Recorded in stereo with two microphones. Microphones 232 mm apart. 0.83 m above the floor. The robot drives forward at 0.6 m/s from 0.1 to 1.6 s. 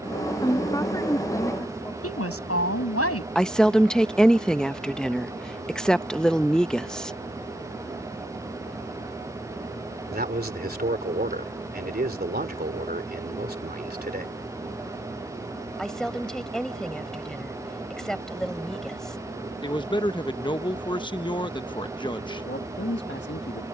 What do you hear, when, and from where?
0.4 s a woman speaking: 20° left (ahead or behind); by 1.9 s 15° left (ahead or behind)
2.0 s a woman speaking: 85° left
3.4 s a woman speaking: 5° left (ahead or behind)
10.1 s a man speaking: 40° right (ahead or behind)
15.8 s a woman speaking: centre (ahead or behind)
19.6 s a man speaking: 20° left (ahead or behind)
22.4 s a man speaking: 50° left (ahead or behind)